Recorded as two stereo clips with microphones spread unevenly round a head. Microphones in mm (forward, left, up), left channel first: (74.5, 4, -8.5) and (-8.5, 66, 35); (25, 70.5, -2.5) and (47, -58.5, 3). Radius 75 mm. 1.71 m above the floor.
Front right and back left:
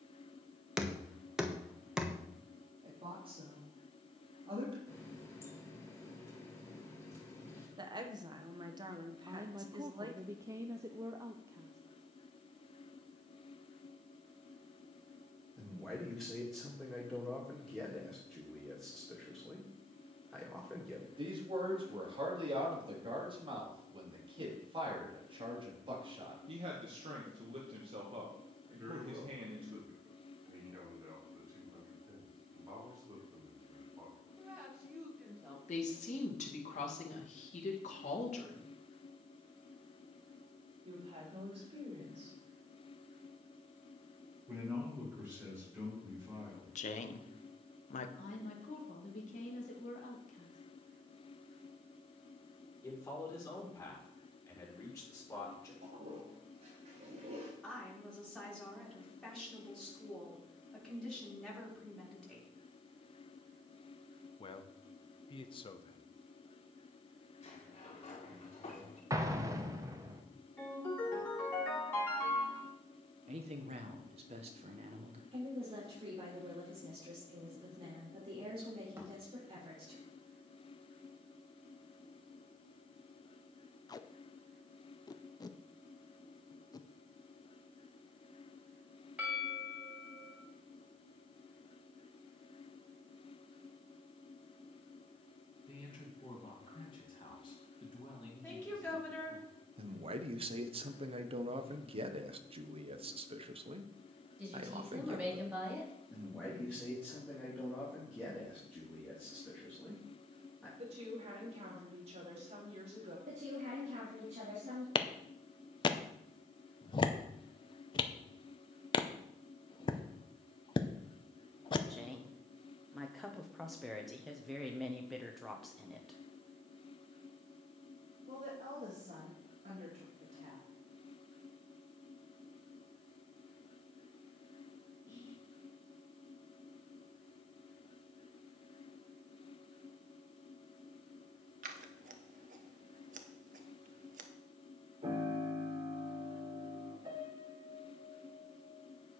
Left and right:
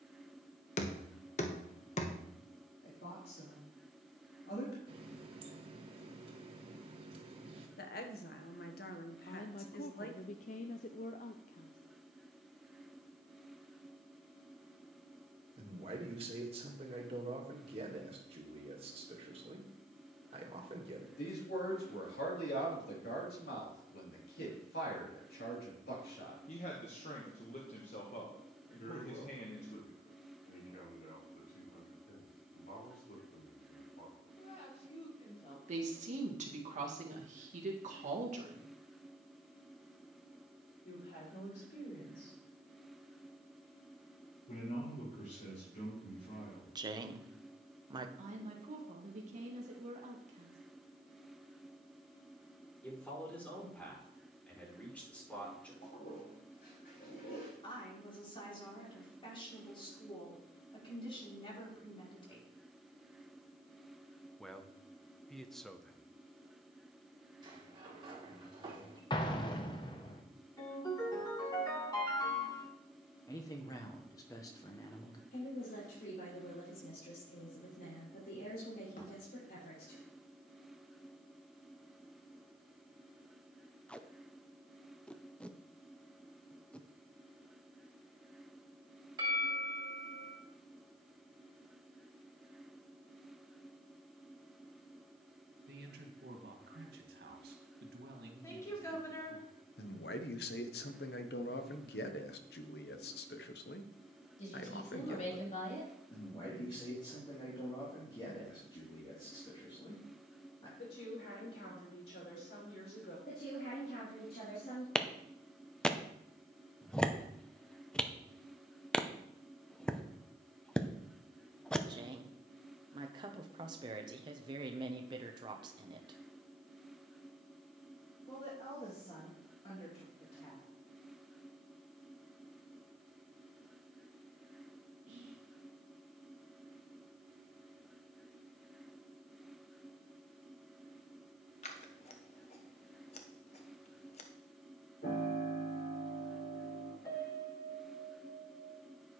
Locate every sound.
0.8 s knocking: 75° left, 1.2 m
2.8 s a woman speaking: 110° left, 3.5 m
4.9 s a running tap: 125° right, 1.3 m
7.8 s a woman speaking: 100° left, 1.3 m
9.3 s a woman speaking: 115° left, 0.5 m
15.6 s a man speaking: 135° right, 1.8 m
21.2 s a man speaking: 105° left, 3.5 m
26.5 s a man speaking: 145° left, 1.3 m
28.8 s a man speaking: 85° left, 5 m
34.4 s a woman speaking: 60° left, 5 m
35.7 s a woman speaking: 50° right, 2.5 m
40.8 s a woman speaking: 115° left, 6 m
44.5 s a man speaking: 75° left, 6 m
46.8 s a woman speaking: 25° right, 1.1 m
48.2 s a woman speaking: 50° right, 2 m
52.8 s a man speaking: 20° left, 6 m
55.8 s a toilet flushing: 135° left, 5 m
57.6 s a woman speaking: 50° left, 4.5 m
64.4 s a man speaking: 10° left, 0.9 m
67.4 s a sliding door: 25° right, 4 m
69.1 s an explosion: 150° left, 0.8 m
70.6 s a ringtone: 35° left, 6 m
73.3 s a man speaking: 170° left, 1.1 m
75.3 s a woman speaking: 105° left, 6 m
79.0 s a thud: 85° left, 3.5 m
83.9 s tape being pulled: 15° left, 0.7 m
89.2 s a bell: 145° right, 2 m
95.7 s a man speaking: 100° right, 2 m
98.4 s a woman speaking: 35° left, 5 m
99.8 s a man speaking: 115° left, 1.0 m
104.4 s a woman speaking: 70° left, 3.5 m
106.1 s a man speaking: 45° left, 3.5 m
110.8 s a woman speaking: 125° left, 4.5 m
113.3 s a woman speaking: 135° left, 3.5 m
115.0 s a clap: 15° left, 0.7 m
121.9 s a woman speaking: 140° right, 0.9 m
128.3 s a woman speaking: 155° left, 3 m
135.1 s whispering: 115° right, 0.9 m
141.6 s scissors: 150° left, 0.8 m
145.0 s a piano: 115° left, 5.5 m
147.1 s a piano: 165° left, 1.6 m